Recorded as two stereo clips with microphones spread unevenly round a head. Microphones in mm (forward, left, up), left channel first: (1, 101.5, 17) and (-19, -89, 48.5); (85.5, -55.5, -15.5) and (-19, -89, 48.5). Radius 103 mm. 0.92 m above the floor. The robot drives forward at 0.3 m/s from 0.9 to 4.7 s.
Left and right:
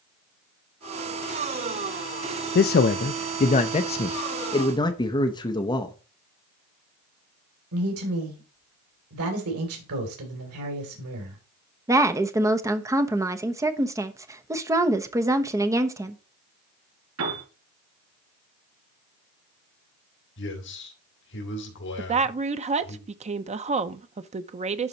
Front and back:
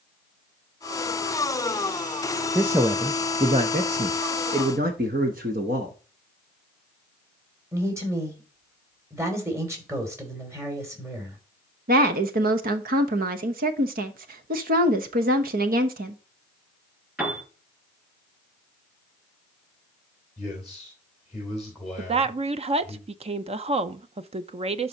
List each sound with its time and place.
2.5 s a man speaking: 100° left, 0.5 m; by 6.0 s 150° left, 0.9 m
7.7 s a man speaking: 95° right, 3 m
11.9 s a woman speaking: 175° right, 0.9 m
17.2 s a piano: 85° right, 5 m
20.4 s a man speaking: 105° left, 3.5 m
22.0 s a woman speaking: 120° right, 0.6 m